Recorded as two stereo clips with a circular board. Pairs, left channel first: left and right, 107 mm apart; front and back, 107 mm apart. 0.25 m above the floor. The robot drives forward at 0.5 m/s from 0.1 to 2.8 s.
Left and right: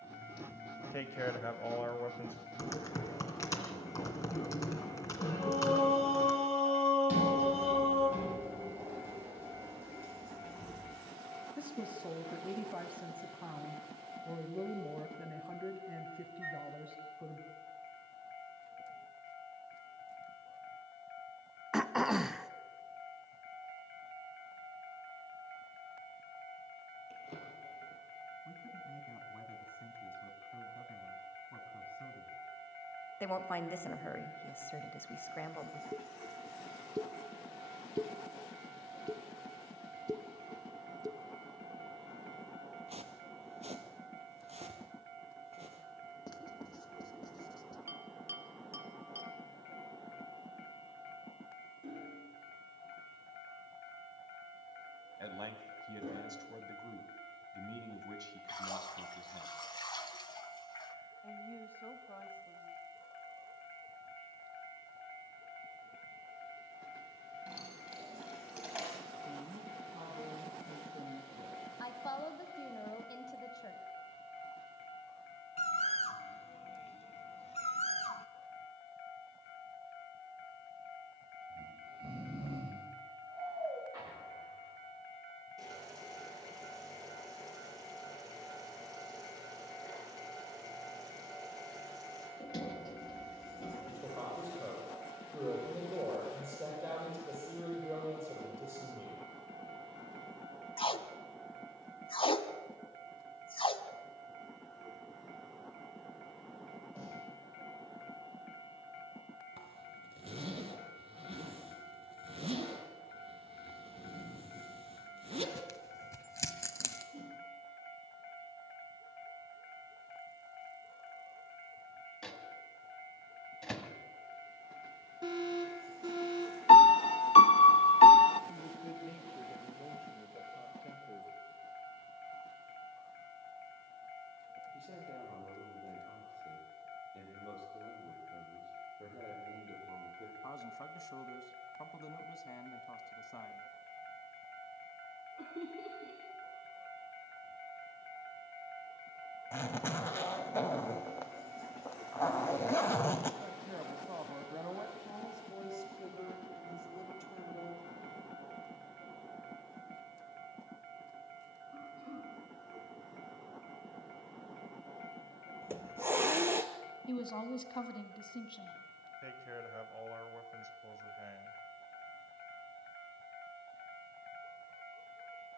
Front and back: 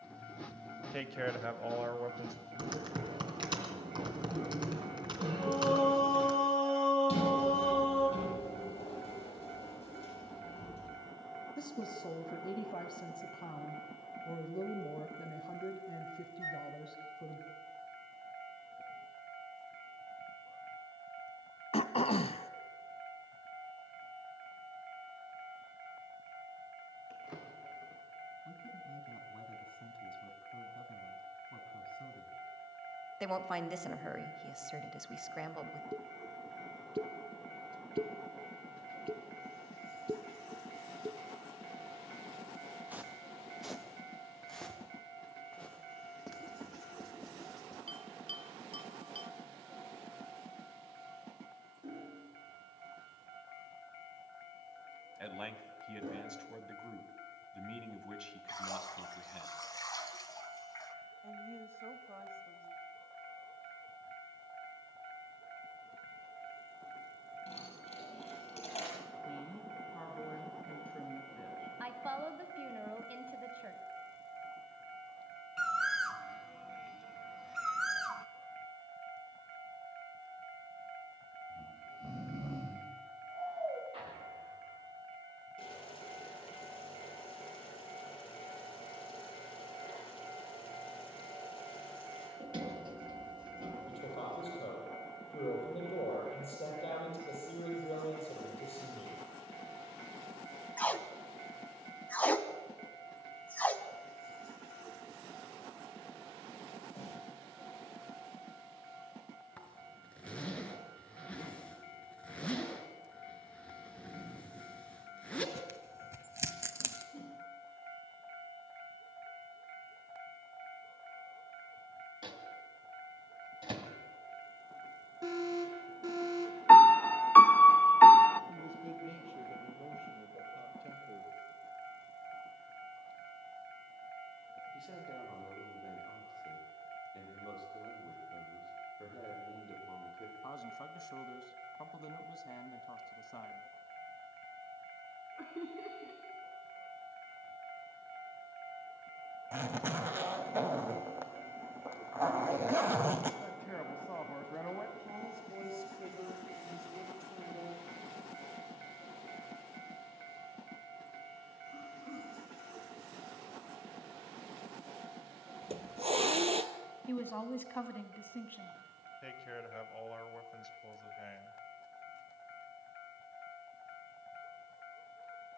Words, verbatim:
Take care to have all our weapons. This was sold for eighty-five cents a pound, or a little more than one hundred fifty dollars per We couldn't make out whether the sentries were pro-government or pro-Soviet. They won't find this in a hurry, he asserted as we scrambled with... At length, he advanced toward the group, the meaning of which he could not comprehend. And you, so priceless. I followed the funeral into the church. Who opened the door and stepped out into the searing brilliance of winter sea meeting. He sat down on a little bench opposite, and in most languid tones, her head leaned upon the tip. Paused and shrugged his shoulders, crumpled the note in his hand, and tossed it aside. That terrible sawhorse ran away. Paul's voice quivered and his lip trembled. He was always coveting distinction. Take care to have all our weapons close at hand.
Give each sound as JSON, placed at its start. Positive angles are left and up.
{"t": 0.9, "sound": "a man speaking", "azimuth_deg": 80, "distance_m": 1.0}
{"t": 2.6, "sound": "typing on a keyboard", "azimuth_deg": 145, "distance_m": 2.5}
{"t": 5.3, "sound": "singing", "azimuth_deg": -85, "distance_m": 5.0}
{"t": 7.1, "sound": "a sliding door", "azimuth_deg": -20, "distance_m": 9.5}
{"t": 11.6, "sound": "a woman speaking", "azimuth_deg": -20, "distance_m": 1.7}
{"t": 16.4, "sound": "a flute", "azimuth_deg": -25, "distance_m": 1.2}
{"t": 21.7, "sound": "throat clearing", "azimuth_deg": -5, "distance_m": 0.7}
{"t": 27.1, "sound": "a drawer", "azimuth_deg": -100, "distance_m": 4.0}
{"t": 28.4, "sound": "a man speaking", "azimuth_deg": 20, "distance_m": 3.0}
{"t": 33.2, "sound": "a woman speaking", "azimuth_deg": 105, "distance_m": 1.2}
{"t": 35.9, "sound": "a pop", "azimuth_deg": -145, "distance_m": 1.4}
{"t": 42.9, "sound": "footsteps", "azimuth_deg": -105, "distance_m": 1.3}
{"t": 46.3, "sound": "writing", "azimuth_deg": 90, "distance_m": 2.0}
{"t": 47.9, "sound": "a bell", "azimuth_deg": -155, "distance_m": 0.9}
{"t": 51.8, "sound": "hammering", "azimuth_deg": -135, "distance_m": 4.0}
{"t": 55.2, "sound": "a man speaking", "azimuth_deg": -100, "distance_m": 2.0}
{"t": 58.5, "sound": "a splash", "azimuth_deg": 50, "distance_m": 1.2}
{"t": 61.2, "sound": "a woman speaking", "azimuth_deg": 145, "distance_m": 1.5}
{"t": 67.5, "sound": "keys jangling", "azimuth_deg": -15, "distance_m": 7.0}
{"t": 69.2, "sound": "a woman speaking", "azimuth_deg": -75, "distance_m": 2.5}
{"t": 71.8, "sound": "a woman speaking", "azimuth_deg": 115, "distance_m": 1.8}
{"t": 75.6, "sound": "a bird", "azimuth_deg": 95, "distance_m": 0.5}
{"t": 81.5, "sound": "snoring", "azimuth_deg": -125, "distance_m": 8.0}
{"t": 83.9, "sound": "an explosion", "azimuth_deg": -145, "distance_m": 8.5}
{"t": 85.6, "sound": "boiling", "azimuth_deg": -35, "distance_m": 7.0}
{"t": 92.4, "sound": "a sliding door", "azimuth_deg": 140, "distance_m": 3.5}
{"t": 93.9, "sound": "a man speaking", "azimuth_deg": -25, "distance_m": 8.5}
{"t": 100.8, "sound": "tape being pulled", "azimuth_deg": 75, "distance_m": 1.0}
{"t": 107.0, "sound": "a snare drum", "azimuth_deg": -20, "distance_m": 6.0}
{"t": 109.6, "sound": "a zipper", "azimuth_deg": -75, "distance_m": 2.5}
{"t": 115.5, "sound": "tearing paper", "azimuth_deg": 130, "distance_m": 1.3}
{"t": 117.1, "sound": "a whoosh", "azimuth_deg": -70, "distance_m": 7.5}
{"t": 122.2, "sound": "a microwave", "azimuth_deg": 175, "distance_m": 1.8}
{"t": 125.2, "sound": "an alarm", "azimuth_deg": -130, "distance_m": 4.0}
{"t": 126.7, "sound": "a piano", "azimuth_deg": 75, "distance_m": 0.5}
{"t": 128.5, "sound": "a man speaking", "azimuth_deg": 170, "distance_m": 6.0}
{"t": 134.7, "sound": "a man speaking", "azimuth_deg": -95, "distance_m": 7.5}
{"t": 140.4, "sound": "a man speaking", "azimuth_deg": 40, "distance_m": 1.6}
{"t": 145.4, "sound": "laughter", "azimuth_deg": -105, "distance_m": 3.0}
{"t": 149.5, "sound": "a zipper", "azimuth_deg": 135, "distance_m": 1.5}
{"t": 153.4, "sound": "a man speaking", "azimuth_deg": -65, "distance_m": 1.3}
{"t": 155.0, "sound": "a woman speaking", "azimuth_deg": 150, "distance_m": 6.0}
{"t": 161.7, "sound": "throat clearing", "azimuth_deg": -55, "distance_m": 9.0}
{"t": 165.6, "sound": "a hiss", "azimuth_deg": -160, "distance_m": 1.1}
{"t": 167.1, "sound": "a woman speaking", "azimuth_deg": 70, "distance_m": 1.8}
{"t": 169.2, "sound": "a man speaking", "azimuth_deg": -80, "distance_m": 1.2}